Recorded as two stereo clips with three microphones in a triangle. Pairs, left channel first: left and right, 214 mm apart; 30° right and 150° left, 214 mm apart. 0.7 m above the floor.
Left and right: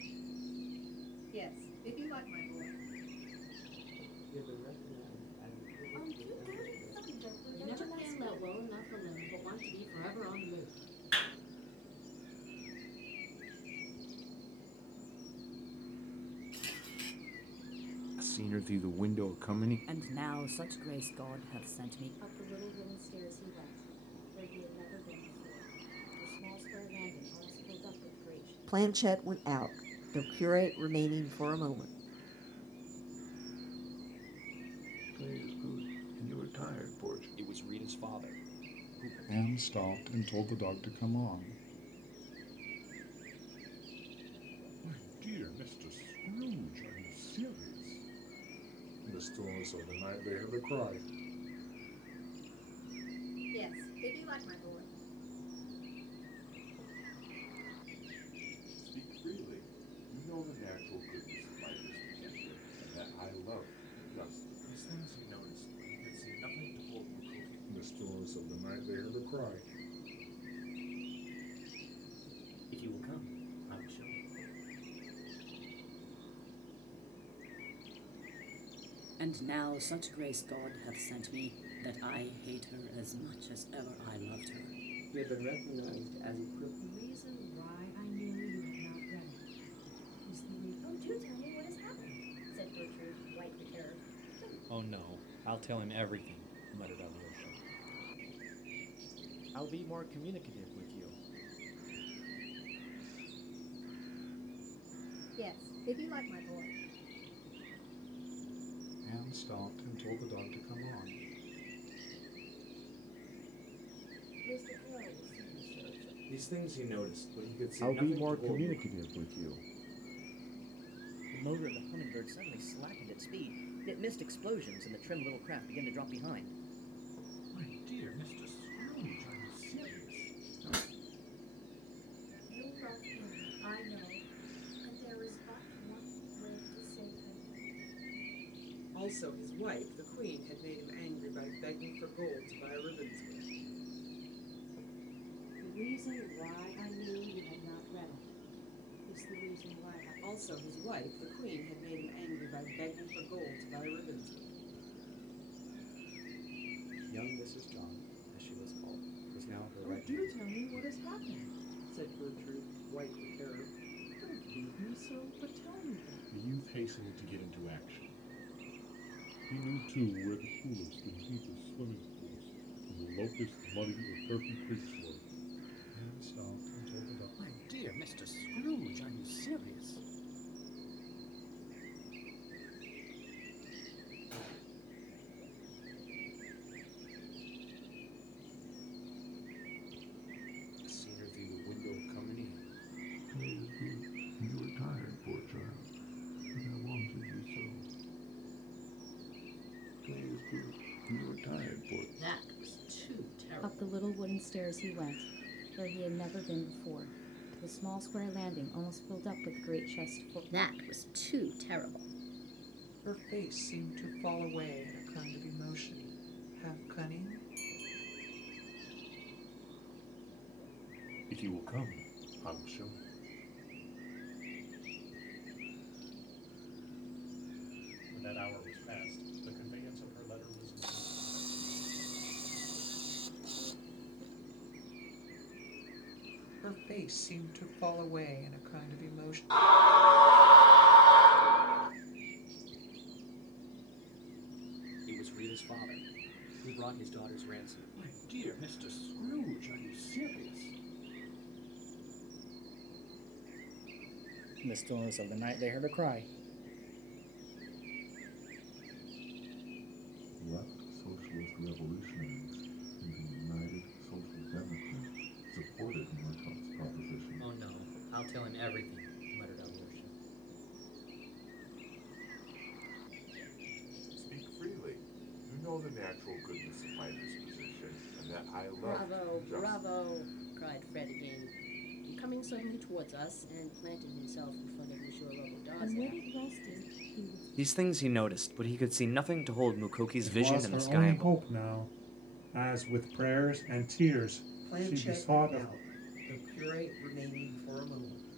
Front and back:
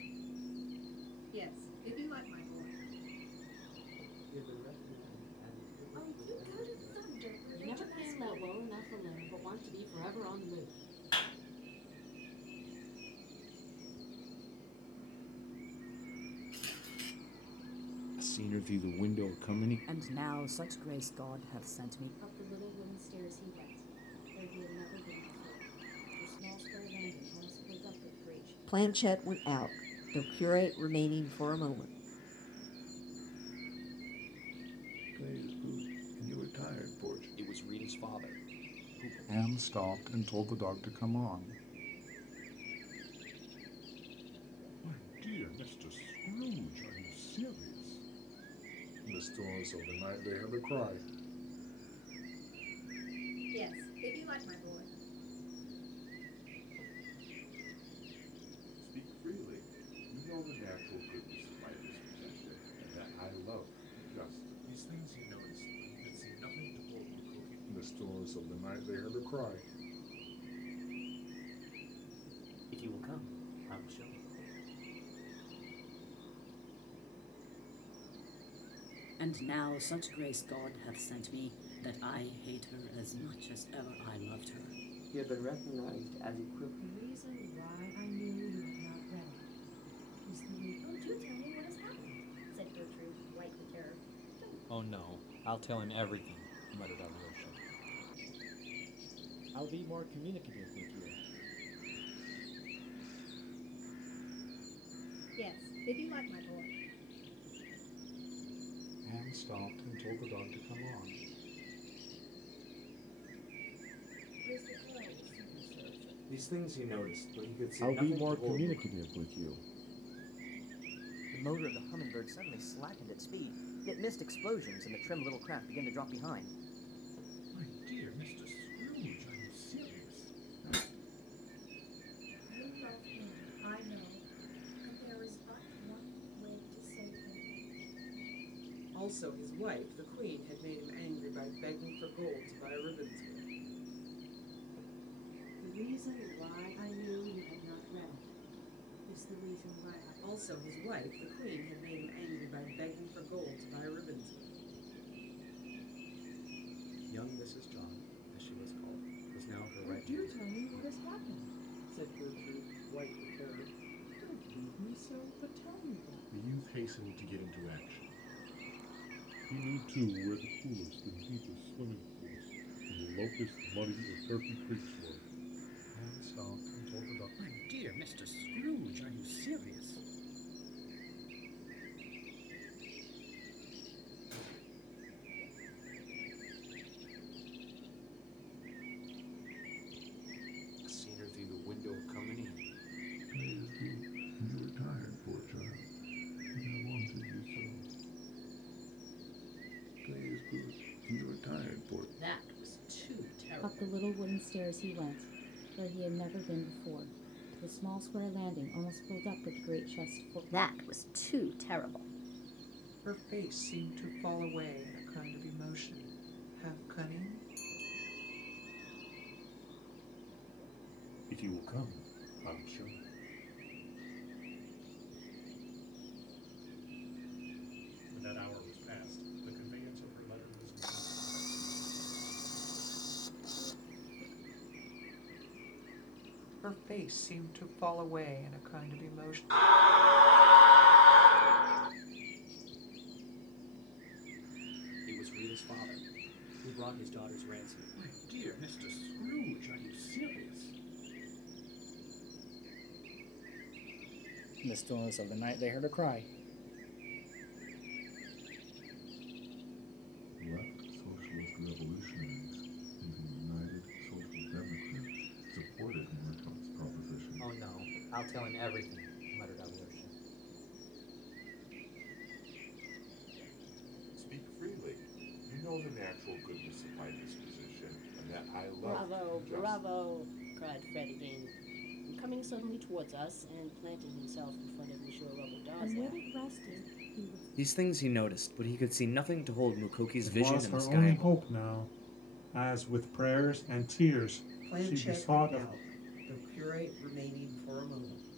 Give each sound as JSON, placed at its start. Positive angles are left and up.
{"t": 1.3, "sound": "a woman speaking", "azimuth_deg": 145, "distance_m": 4.0}
{"t": 4.3, "sound": "a man speaking", "azimuth_deg": 180, "distance_m": 1.7}
{"t": 5.9, "sound": "a woman speaking", "azimuth_deg": 165, "distance_m": 4.5}
{"t": 7.5, "sound": "a woman speaking", "azimuth_deg": 90, "distance_m": 2.5}
{"t": 11.1, "sound": "a clap", "azimuth_deg": -100, "distance_m": 3.0}
{"t": 16.5, "sound": "a camera shutter", "azimuth_deg": 160, "distance_m": 3.0}
{"t": 18.2, "sound": "a man speaking", "azimuth_deg": -15, "distance_m": 0.6}
{"t": 19.9, "sound": "a woman speaking", "azimuth_deg": -155, "distance_m": 0.5}
{"t": 22.2, "sound": "a woman speaking", "azimuth_deg": -170, "distance_m": 2.0}
{"t": 28.7, "sound": "a woman speaking", "azimuth_deg": -50, "distance_m": 0.5}
{"t": 35.1, "sound": "a man speaking", "azimuth_deg": -175, "distance_m": 2.5}
{"t": 37.4, "sound": "a man speaking", "azimuth_deg": -60, "distance_m": 0.7}
{"t": 39.3, "sound": "a man speaking", "azimuth_deg": 80, "distance_m": 0.8}
{"t": 44.8, "sound": "a man speaking", "azimuth_deg": -75, "distance_m": 0.9}
{"t": 49.0, "sound": "a man speaking", "azimuth_deg": -145, "distance_m": 1.3}
{"t": 53.5, "sound": "a woman speaking", "azimuth_deg": 120, "distance_m": 3.0}
{"t": 58.8, "sound": "a man speaking", "azimuth_deg": 140, "distance_m": 1.6}
{"t": 64.7, "sound": "a man speaking", "azimuth_deg": 155, "distance_m": 3.5}
{"t": 67.7, "sound": "a man speaking", "azimuth_deg": -115, "distance_m": 1.4}
{"t": 72.7, "sound": "a man speaking", "azimuth_deg": 80, "distance_m": 1.4}
{"t": 79.2, "sound": "a woman speaking", "azimuth_deg": -55, "distance_m": 1.2}
{"t": 85.1, "sound": "a man speaking", "azimuth_deg": -110, "distance_m": 1.9}
{"t": 86.8, "sound": "a woman speaking", "azimuth_deg": 125, "distance_m": 3.0}
{"t": 90.8, "sound": "a woman speaking", "azimuth_deg": 130, "distance_m": 3.0}
{"t": 94.7, "sound": "a man speaking", "azimuth_deg": -75, "distance_m": 0.6}
{"t": 99.5, "sound": "a man speaking", "azimuth_deg": 175, "distance_m": 0.7}
{"t": 105.4, "sound": "a woman speaking", "azimuth_deg": -30, "distance_m": 0.8}
{"t": 109.0, "sound": "a man speaking", "azimuth_deg": 105, "distance_m": 2.5}
{"t": 114.4, "sound": "a woman speaking", "azimuth_deg": 175, "distance_m": 3.0}
{"t": 116.3, "sound": "a man speaking", "azimuth_deg": -145, "distance_m": 1.9}
{"t": 117.8, "sound": "a man speaking", "azimuth_deg": -150, "distance_m": 0.6}
{"t": 121.3, "sound": "a man speaking", "azimuth_deg": -100, "distance_m": 0.7}
{"t": 127.5, "sound": "a man speaking", "azimuth_deg": 155, "distance_m": 3.5}
{"t": 130.6, "sound": "a whoosh", "azimuth_deg": -5, "distance_m": 1.7}
{"t": 132.5, "sound": "a woman speaking", "azimuth_deg": 120, "distance_m": 4.5}
{"t": 138.9, "sound": "a woman speaking", "azimuth_deg": 125, "distance_m": 2.0}
{"t": 145.6, "sound": "a woman speaking", "azimuth_deg": 145, "distance_m": 1.5}
{"t": 150.2, "sound": "a woman speaking", "azimuth_deg": 150, "distance_m": 2.0}
{"t": 157.1, "sound": "a man speaking", "azimuth_deg": -45, "distance_m": 1.3}
{"t": 159.8, "sound": "a woman speaking", "azimuth_deg": 20, "distance_m": 1.5}
{"t": 166.3, "sound": "a man speaking", "azimuth_deg": 150, "distance_m": 3.5}
{"t": 169.5, "sound": "a man speaking", "azimuth_deg": 120, "distance_m": 0.7}
{"t": 175.9, "sound": "a man speaking", "azimuth_deg": -110, "distance_m": 2.5}
{"t": 177.4, "sound": "a man speaking", "azimuth_deg": 155, "distance_m": 0.8}
{"t": 184.3, "sound": "a gunshot", "azimuth_deg": 175, "distance_m": 2.0}
{"t": 190.8, "sound": "a man speaking", "azimuth_deg": 65, "distance_m": 1.8}
{"t": 193.3, "sound": "a man speaking", "azimuth_deg": 180, "distance_m": 3.5}
{"t": 200.0, "sound": "a man speaking", "azimuth_deg": 130, "distance_m": 0.9}
{"t": 202.2, "sound": "a woman speaking", "azimuth_deg": 110, "distance_m": 3.0}
{"t": 203.6, "sound": "a woman speaking", "azimuth_deg": 175, "distance_m": 0.8}
{"t": 210.5, "sound": "a woman speaking", "azimuth_deg": -110, "distance_m": 0.9}
{"t": 213.1, "sound": "a woman speaking", "azimuth_deg": 130, "distance_m": 2.5}
{"t": 217.6, "sound": "a bell", "azimuth_deg": 110, "distance_m": 3.5}
{"t": 221.3, "sound": "a man speaking", "azimuth_deg": 0, "distance_m": 1.1}
{"t": 228.1, "sound": "a man speaking", "azimuth_deg": 155, "distance_m": 4.5}
{"t": 230.5, "sound": "a camera shutter", "azimuth_deg": -75, "distance_m": 0.5}
{"t": 236.6, "sound": "a woman speaking", "azimuth_deg": 50, "distance_m": 1.8}
{"t": 239.5, "sound": "a scream", "azimuth_deg": 160, "distance_m": 2.5}
{"t": 245.1, "sound": "a man speaking", "azimuth_deg": 100, "distance_m": 2.0}
{"t": 248.0, "sound": "a man speaking", "azimuth_deg": 155, "distance_m": 4.0}
{"t": 254.6, "sound": "a man speaking", "azimuth_deg": -65, "distance_m": 0.6}
{"t": 260.4, "sound": "a man speaking", "azimuth_deg": 155, "distance_m": 3.5}
{"t": 267.4, "sound": "a man speaking", "azimuth_deg": -105, "distance_m": 2.0}
{"t": 274.2, "sound": "a man speaking", "azimuth_deg": -170, "distance_m": 3.0}
{"t": 278.8, "sound": "a woman speaking", "azimuth_deg": 105, "distance_m": 0.7}
{"t": 285.8, "sound": "a woman speaking", "azimuth_deg": 55, "distance_m": 0.6}
{"t": 287.6, "sound": "a man speaking", "azimuth_deg": -5, "distance_m": 0.7}
{"t": 290.2, "sound": "a man speaking", "azimuth_deg": -75, "distance_m": 1.3}
{"t": 294.6, "sound": "a woman speaking", "azimuth_deg": 120, "distance_m": 3.0}